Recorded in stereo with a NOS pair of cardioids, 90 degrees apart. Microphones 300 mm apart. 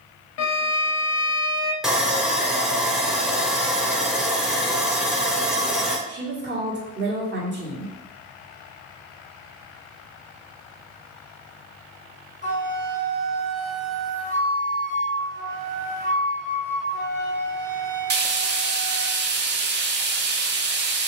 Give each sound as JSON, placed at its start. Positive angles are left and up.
{"t": 0.4, "sound": "a violin", "azimuth_deg": 60, "distance_m": 0.5}
{"t": 1.8, "sound": "sawing", "azimuth_deg": 0, "distance_m": 0.7}
{"t": 6.1, "sound": "a woman speaking", "azimuth_deg": -35, "distance_m": 1.4}
{"t": 12.4, "sound": "a flute", "azimuth_deg": -25, "distance_m": 1.3}
{"t": 18.1, "sound": "frying", "azimuth_deg": -35, "distance_m": 0.6}